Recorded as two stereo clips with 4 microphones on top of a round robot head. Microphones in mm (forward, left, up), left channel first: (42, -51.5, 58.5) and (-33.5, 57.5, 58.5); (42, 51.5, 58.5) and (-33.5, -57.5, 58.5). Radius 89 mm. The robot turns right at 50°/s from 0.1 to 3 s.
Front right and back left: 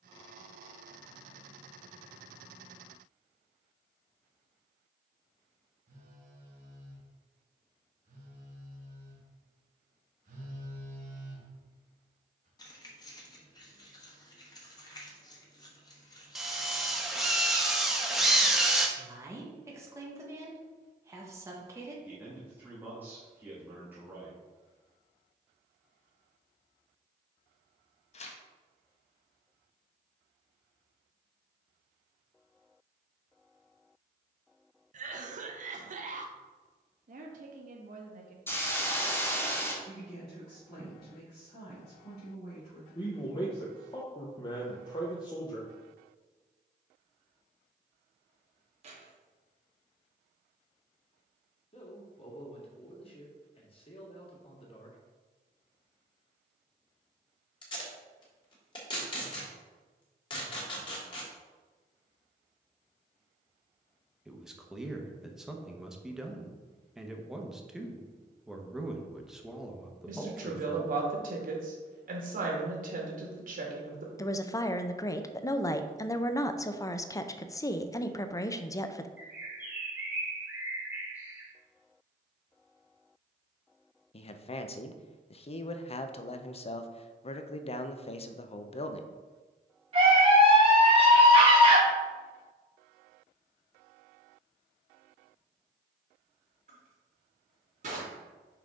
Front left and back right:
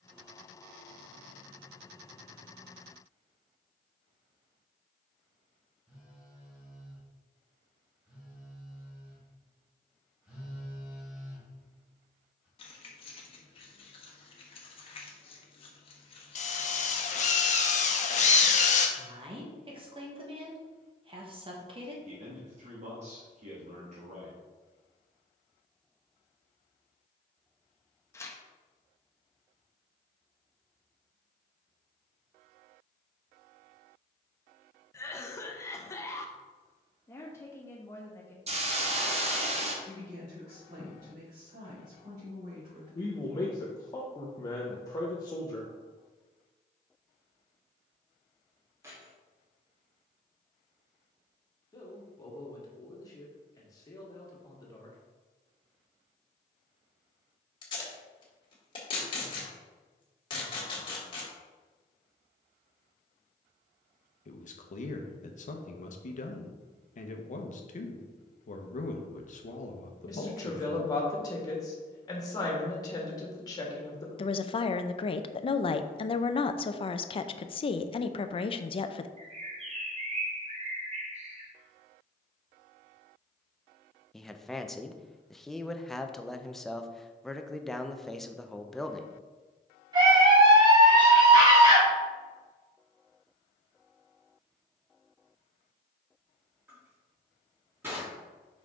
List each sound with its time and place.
5.9 s a phone buzzing: 155° left, 1.8 m
12.6 s keys jangling: 5° left, 1.2 m
16.4 s a drill: 35° left, 1.0 m
19.0 s a woman speaking: 170° right, 1.3 m
22.1 s a man speaking: 160° right, 1.4 m
28.1 s tearing paper: 15° right, 0.8 m
34.9 s a cough: 125° left, 1.0 m
37.1 s a woman speaking: 125° left, 1.6 m
38.5 s a hiss: 125° right, 1.2 m
39.9 s a woman speaking: 85° right, 2.5 m
43.0 s a man speaking: 5° right, 1.0 m
48.8 s keys jangling: 165° left, 1.7 m
51.7 s a man speaking: 10° right, 2.0 m
57.6 s tape being pulled: straight ahead, 1.8 m
64.2 s a man speaking: 40° left, 0.9 m
70.1 s a woman speaking: 120° left, 1.9 m
74.2 s a woman speaking: 10° left, 0.5 m
79.2 s a bird: 160° right, 1.5 m
84.1 s a man speaking: 30° right, 0.6 m
89.9 s a scream: 175° left, 2.5 m
96.7 s crushing: 160° left, 3 m